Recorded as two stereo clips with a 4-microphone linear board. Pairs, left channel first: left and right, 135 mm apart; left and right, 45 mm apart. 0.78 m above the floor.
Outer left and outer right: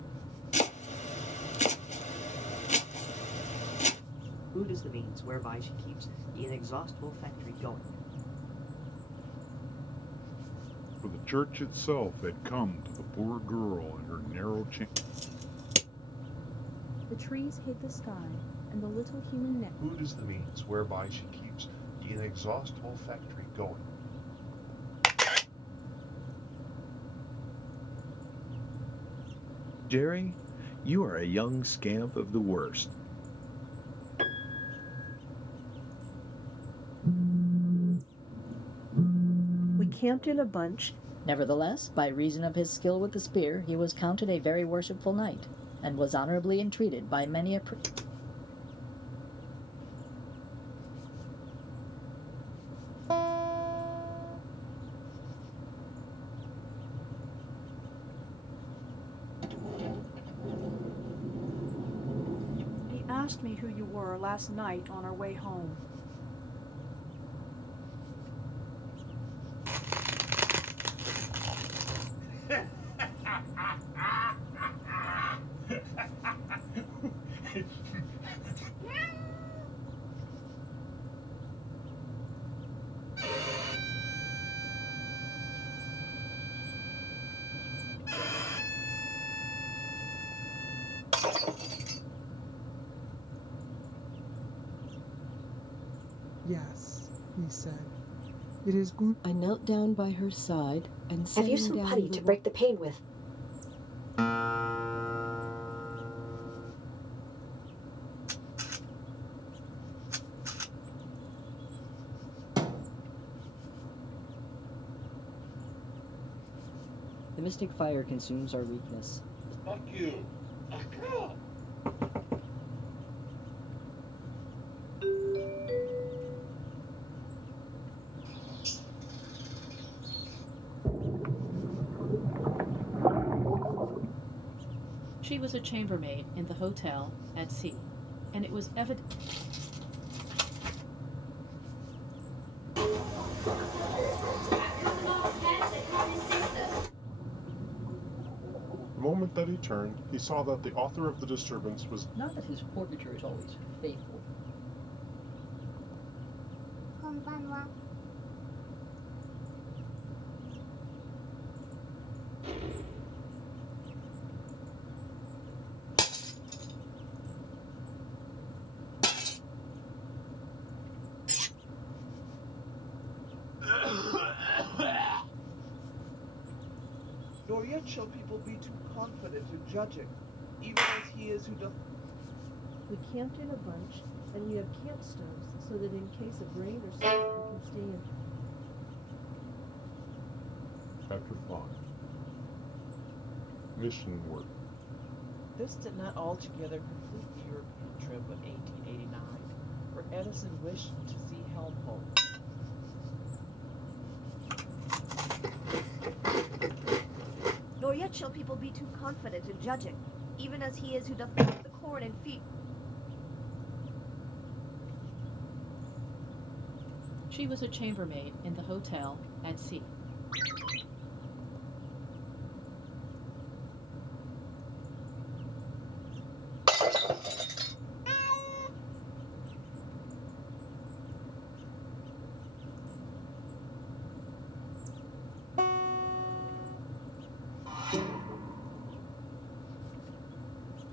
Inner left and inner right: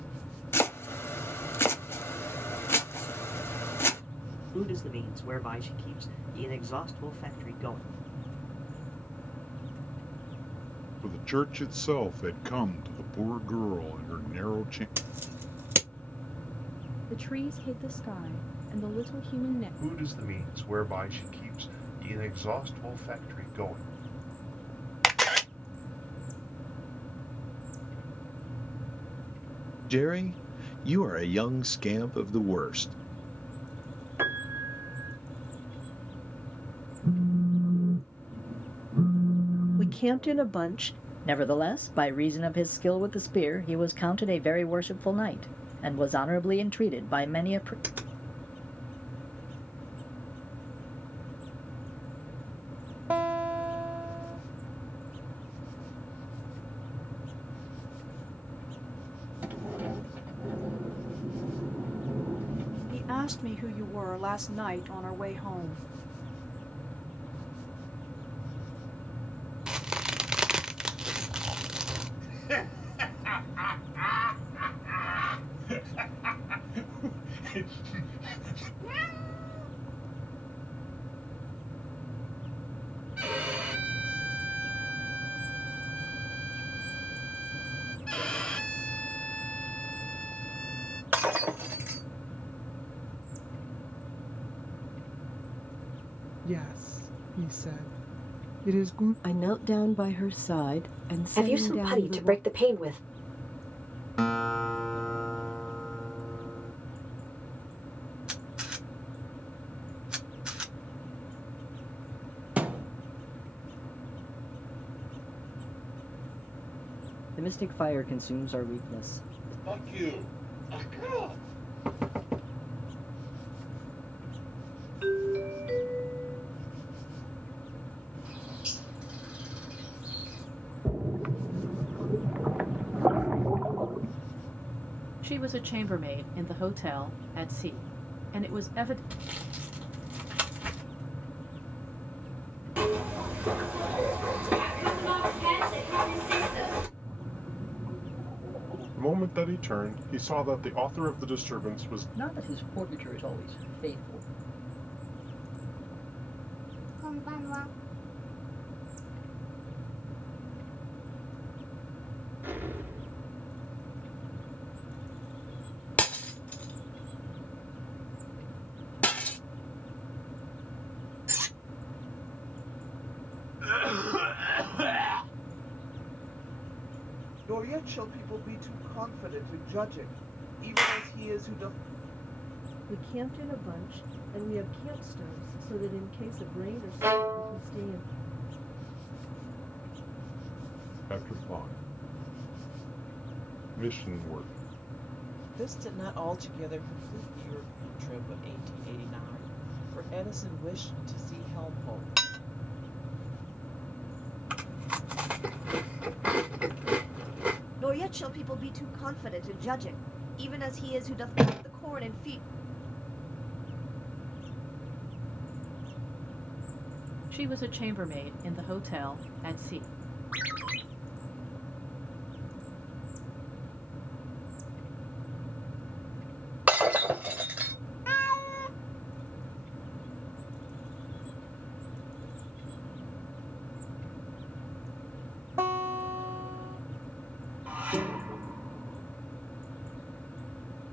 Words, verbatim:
Food is the means whereby she keeps the inexhaustible factory going. For the church itself had come to the poor girl in her narrow chance. The trees hid the sky, and the little human neck. Food is the means whereby she keeps the inexhaustible factory going. Jerry, you are a young scamp of the worst. We camped in a bunch. Nevertheless, by reason of his skill with the spear, he was counted a very worshipful knight, and was honorably entreated by many a priest. He asked me who you were last night on our way home. Yes, he said. It is good. I knelt down by her side and set Have you some putty to break the pain with? The mystic fire consumes our weakness. Fuck you! She was a chambermaid in the hotel at sea, and it was evident. The moment that he turned, he saw that the author of the disturbance was... Not that his portraiture is always faithful. Nor yet shall people be too confident in judging, even as he is who doth. We camped in a bunch, and we have camp stoves, so that in case of rain or snow, we can stay in. Chapter five. Mission work. This did not altogether complete the European trip of eighteen eighty-nine, for Edison wished to see Helmholtz. Nor yet shall people be too confident in judging, even as he is who doth pick the corn and feed. She was a chambermaid in the hotel at sea.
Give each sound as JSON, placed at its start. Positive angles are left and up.
{"t": 0.5, "sound": "chopping", "side_deg": 60, "distance_m": 0.9}
{"t": 4.5, "sound": "a man speaking", "side_deg": 20, "distance_m": 2.0}
{"t": 11.0, "sound": "a man speaking", "side_deg": 15, "distance_m": 0.5}
{"t": 15.0, "sound": "scissors", "side_deg": -55, "distance_m": 1.7}
{"t": 17.1, "sound": "a woman speaking", "side_deg": 20, "distance_m": 0.7}
{"t": 19.8, "sound": "a man speaking", "side_deg": -35, "distance_m": 2.5}
{"t": 25.0, "sound": "a camera shutter", "side_deg": 5, "distance_m": 0.9}
{"t": 29.9, "sound": "a man speaking", "side_deg": 15, "distance_m": 0.6}
{"t": 34.2, "sound": "a piano", "side_deg": -60, "distance_m": 1.0}
{"t": 37.0, "sound": "a phone buzzing", "side_deg": -65, "distance_m": 1.0}
{"t": 39.8, "sound": "a woman speaking", "side_deg": 15, "distance_m": 0.8}
{"t": 41.2, "sound": "a man speaking", "side_deg": 35, "distance_m": 0.7}
{"t": 47.8, "sound": "a finger snap", "side_deg": -45, "distance_m": 1.6}
{"t": 53.1, "sound": "a guitar", "side_deg": -30, "distance_m": 0.7}
{"t": 59.4, "sound": "a sliding door", "side_deg": -40, "distance_m": 2.0}
{"t": 62.9, "sound": "a woman speaking", "side_deg": -10, "distance_m": 1.3}
{"t": 69.7, "sound": "a crack", "side_deg": -15, "distance_m": 0.5}
{"t": 72.2, "sound": "laughter", "side_deg": 15, "distance_m": 1.7}
{"t": 78.8, "sound": "a cat meowing", "side_deg": 5, "distance_m": 1.5}
{"t": 83.2, "sound": "a violin", "side_deg": -25, "distance_m": 1.5}
{"t": 88.1, "sound": "a violin", "side_deg": 20, "distance_m": 0.7}
{"t": 91.1, "sound": "breaking glass", "side_deg": -50, "distance_m": 1.8}
{"t": 96.5, "sound": "a woman speaking", "side_deg": -30, "distance_m": 0.6}
{"t": 99.2, "sound": "a woman speaking", "side_deg": 40, "distance_m": 0.6}
{"t": 101.4, "sound": "a woman speaking", "side_deg": -30, "distance_m": 2.5}
{"t": 104.2, "sound": "a guitar", "side_deg": 5, "distance_m": 0.9}
{"t": 108.3, "sound": "a camera shutter", "side_deg": -20, "distance_m": 1.5}
{"t": 112.6, "sound": "a thud", "side_deg": -30, "distance_m": 0.9}
{"t": 117.4, "sound": "a man speaking", "side_deg": 40, "distance_m": 0.6}
{"t": 119.7, "sound": "a man speaking", "side_deg": 10, "distance_m": 2.5}
{"t": 121.8, "sound": "knocking", "side_deg": -15, "distance_m": 0.7}
{"t": 125.0, "sound": "a doorbell", "side_deg": -35, "distance_m": 3.0}
{"t": 128.2, "sound": "a bird", "side_deg": -20, "distance_m": 2.5}
{"t": 130.8, "sound": "a splash", "side_deg": -20, "distance_m": 0.6}
{"t": 135.2, "sound": "a woman speaking", "side_deg": -50, "distance_m": 1.5}
{"t": 139.1, "sound": "sawing", "side_deg": -35, "distance_m": 1.9}
{"t": 142.8, "sound": "a zipper", "side_deg": -30, "distance_m": 2.0}
{"t": 147.0, "sound": "a splash", "side_deg": -40, "distance_m": 1.6}
{"t": 149.0, "sound": "a man speaking", "side_deg": -35, "distance_m": 1.3}
{"t": 152.2, "sound": "a man speaking", "side_deg": 30, "distance_m": 1.4}
{"t": 157.0, "sound": "a woman speaking", "side_deg": -25, "distance_m": 1.0}
{"t": 162.4, "sound": "an explosion", "side_deg": -45, "distance_m": 1.7}
{"t": 166.0, "sound": "breaking glass", "side_deg": 30, "distance_m": 1.0}
{"t": 171.3, "sound": "cutlery clinking", "side_deg": -65, "distance_m": 0.8}
{"t": 173.6, "sound": "a cough", "side_deg": -40, "distance_m": 1.4}
{"t": 177.5, "sound": "a woman speaking", "side_deg": -60, "distance_m": 1.7}
{"t": 180.8, "sound": "a clap", "side_deg": -5, "distance_m": 0.6}
{"t": 182.9, "sound": "a woman speaking", "side_deg": -30, "distance_m": 1.1}
{"t": 187.0, "sound": "a violin", "side_deg": -65, "distance_m": 0.6}
{"t": 191.1, "sound": "a man speaking", "side_deg": 30, "distance_m": 1.1}
{"t": 195.6, "sound": "a woman speaking", "side_deg": -10, "distance_m": 1.7}
{"t": 202.2, "sound": "dishes clattering", "side_deg": -10, "distance_m": 1.3}
{"t": 204.5, "sound": "chewing", "side_deg": -30, "distance_m": 2.0}
{"t": 207.8, "sound": "a woman speaking", "side_deg": 10, "distance_m": 1.3}
{"t": 211.4, "sound": "a thud", "side_deg": -15, "distance_m": 0.8}
{"t": 217.3, "sound": "a woman speaking", "side_deg": -45, "distance_m": 1.4}
{"t": 220.3, "sound": "a ringtone", "side_deg": -35, "distance_m": 1.8}
{"t": 226.7, "sound": "breaking glass", "side_deg": -35, "distance_m": 2.5}
{"t": 228.1, "sound": "a cat meowing", "side_deg": 55, "distance_m": 1.0}
{"t": 235.6, "sound": "a guitar", "side_deg": -65, "distance_m": 1.6}
{"t": 237.7, "sound": "dishes clattering", "side_deg": -35, "distance_m": 0.9}